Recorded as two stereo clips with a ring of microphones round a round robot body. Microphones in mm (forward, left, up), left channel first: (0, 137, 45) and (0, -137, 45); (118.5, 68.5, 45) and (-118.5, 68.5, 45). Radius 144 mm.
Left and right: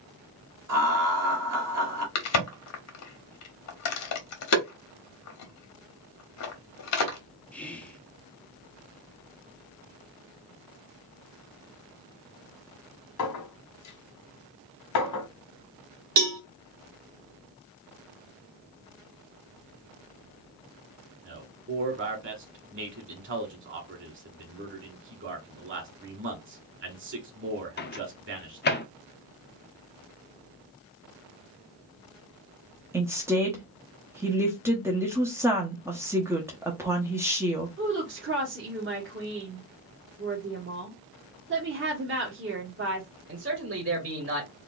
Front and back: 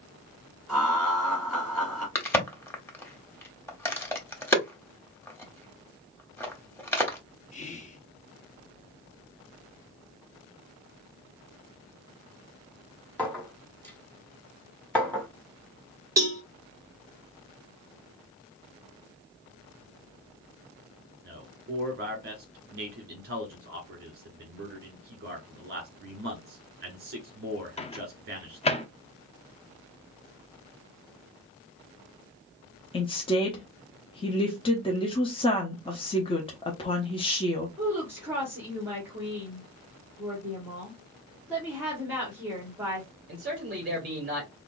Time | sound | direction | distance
0.7 | laughter | 95° right | 2 m
2.1 | a crack | 80° left | 1.2 m
7.5 | whispering | 10° left | 0.9 m
13.2 | a clink | 80° left | 1.4 m
16.2 | a cowbell | 100° right | 0.9 m
21.2 | a man speaking | 130° right | 1.8 m
27.8 | a microwave | 55° left | 0.7 m
32.9 | a woman speaking | 25° right | 0.8 m
37.8 | a woman speaking | 105° right | 1.4 m
43.3 | a man speaking | 130° right | 2 m